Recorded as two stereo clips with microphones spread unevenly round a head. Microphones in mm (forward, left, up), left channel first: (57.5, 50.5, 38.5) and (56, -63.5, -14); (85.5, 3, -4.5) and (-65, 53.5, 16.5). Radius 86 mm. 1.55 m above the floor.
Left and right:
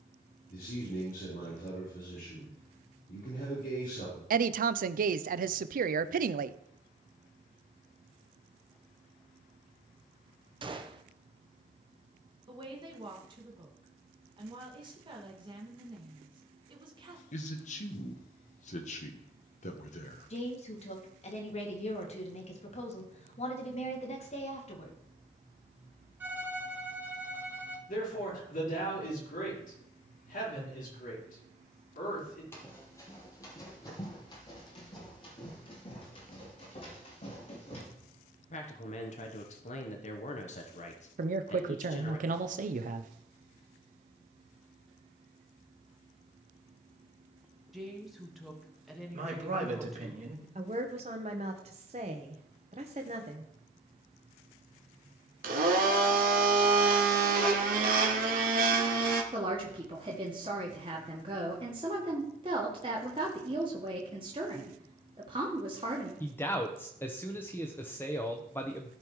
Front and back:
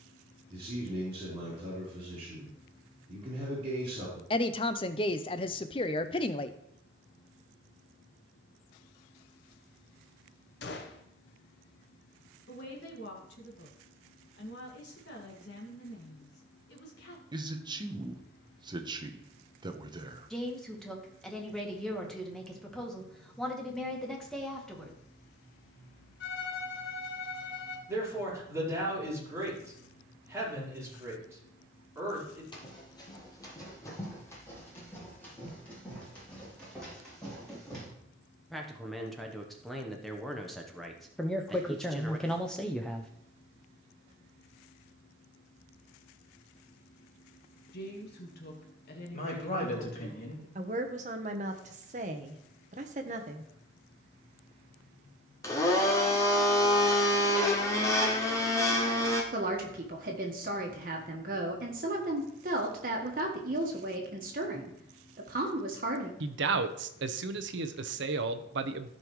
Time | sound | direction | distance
0.5 | a man speaking | 105° left | 4 m
4.3 | a woman speaking | 85° right | 0.5 m
10.6 | a gunshot | 45° right | 0.9 m
12.5 | a woman speaking | 45° right | 1.8 m
17.3 | a man speaking | 100° left | 1.1 m
20.3 | a woman speaking | 70° left | 2 m
26.2 | a violin | 20° right | 2.0 m
27.9 | a man speaking | 90° left | 4 m
32.5 | running footsteps | 45° left | 3 m
38.5 | a man speaking | 70° left | 1.0 m
41.2 | a man speaking | 105° right | 0.6 m
47.7 | a woman speaking | 5° left | 1.5 m
49.1 | a man speaking | 70° right | 2.5 m
50.5 | a woman speaking | 150° right | 0.9 m
55.4 | a blender | 95° right | 1.3 m
59.3 | a woman speaking | 155° right | 1.4 m
66.2 | a man speaking | 160° left | 0.8 m